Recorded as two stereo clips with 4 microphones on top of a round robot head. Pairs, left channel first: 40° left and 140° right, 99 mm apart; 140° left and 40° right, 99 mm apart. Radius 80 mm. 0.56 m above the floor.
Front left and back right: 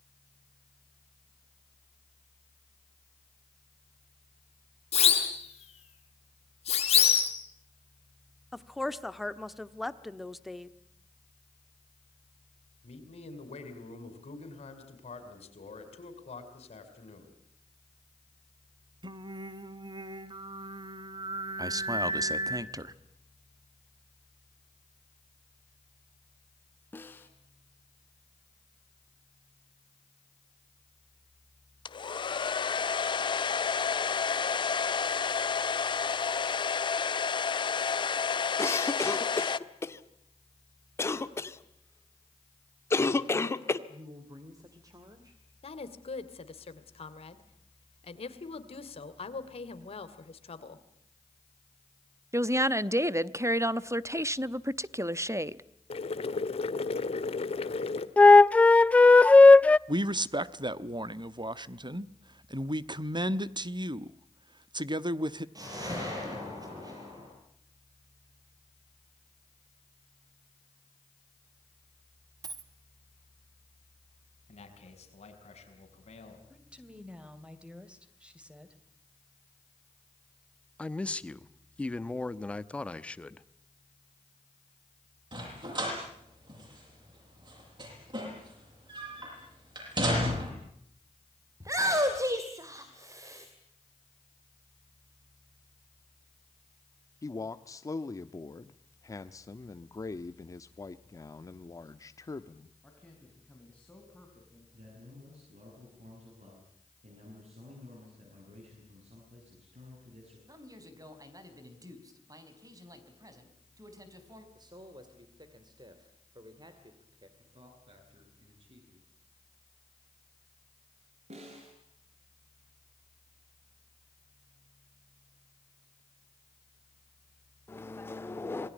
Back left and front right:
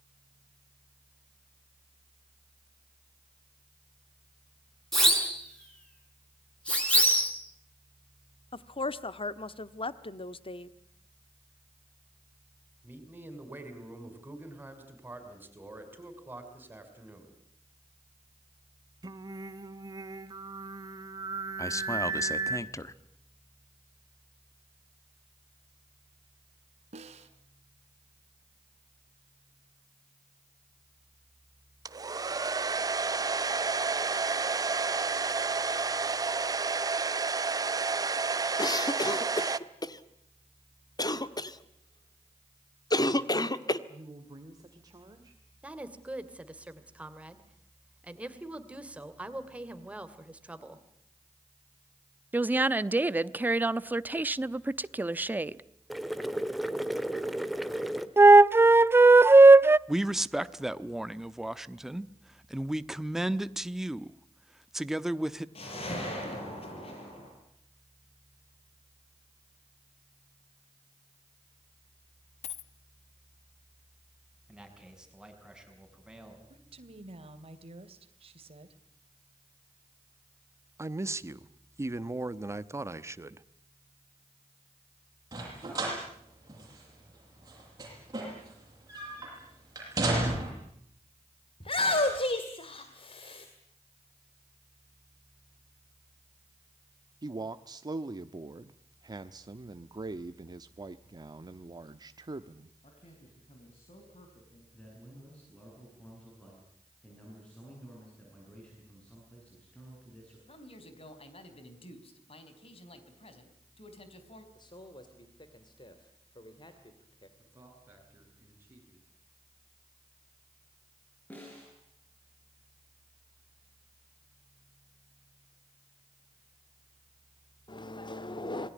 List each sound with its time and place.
4.9 s a siren: 55° left, 7 m; by 7.3 s 60° left, 9.5 m
8.5 s a woman speaking: 135° left, 1.2 m
12.8 s a man speaking: 30° left, 5.5 m
19.0 s singing: 95° right, 1.2 m
21.6 s a man speaking: 175° right, 1.3 m
26.9 s a snare drum: 30° right, 2 m
31.9 s a hair dryer: 5° left, 1.1 m
38.6 s a cough: 100° left, 1.8 m
43.9 s a woman speaking: 90° right, 2.5 m
45.6 s a woman speaking: 35° left, 2.5 m
52.3 s a woman speaking: 100° right, 0.8 m
55.9 s boiling: 50° left, 1.5 m
58.2 s a flute: 20° right, 0.6 m
59.9 s a man speaking: 125° right, 0.9 m
65.5 s a whoosh: 165° left, 8 m
72.4 s a dropped coin: 165° left, 0.7 m
74.5 s a man speaking: 40° left, 5.5 m
76.5 s a woman speaking: 60° right, 2.5 m
80.8 s a man speaking: 25° right, 1.1 m
85.3 s a dog barking: 95° right, 9.5 m
91.6 s a shout: 165° left, 2.5 m
97.2 s a man speaking: 10° right, 1.0 m
102.8 s a man speaking: 120° left, 5 m
104.7 s a man speaking: 140° right, 8 m
110.5 s a man speaking: 165° left, 4.5 m
114.5 s a man speaking: straight behind, 3 m
117.4 s a man speaking: 110° right, 10 m
121.3 s a snare drum: 145° right, 9 m
127.7 s a microwave: 105° left, 1.5 m